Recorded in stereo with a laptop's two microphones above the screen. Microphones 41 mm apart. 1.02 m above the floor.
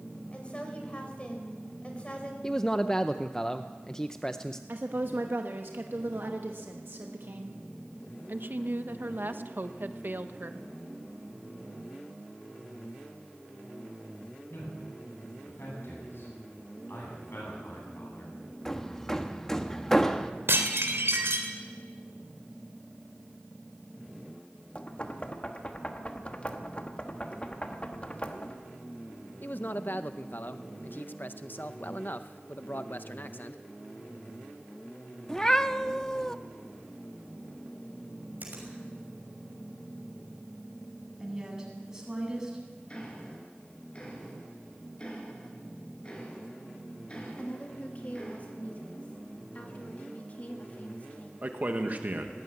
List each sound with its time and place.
0.3 s a woman speaking: 30° left (ahead or behind), 6 m
2.4 s a man speaking: 15° left (ahead or behind), 0.5 m
4.7 s a woman speaking: 65° right (ahead or behind), 1.1 m
8.3 s a woman speaking: 55° right (ahead or behind), 1.1 m
14.5 s a man speaking: 70° left (ahead or behind), 9.5 m
18.6 s hammering: 10° left (ahead or behind), 0.9 m
20.5 s dishes clattering: 85° right, 2.5 m
24.8 s knocking: 30° left (ahead or behind), 1.1 m
29.4 s a man speaking: 55° left (ahead or behind), 0.5 m
35.3 s a cat meowing: 15° left (ahead or behind), 0.8 m
38.4 s a finger snap: 45° right (ahead or behind), 6 m
41.2 s a woman speaking: 15° right (ahead or behind), 8.5 m
42.9 s ticking: 30° left (ahead or behind), 3 m
47.4 s a woman speaking: 40° left (ahead or behind), 2.0 m
51.4 s a man speaking: 45° right (ahead or behind), 1.2 m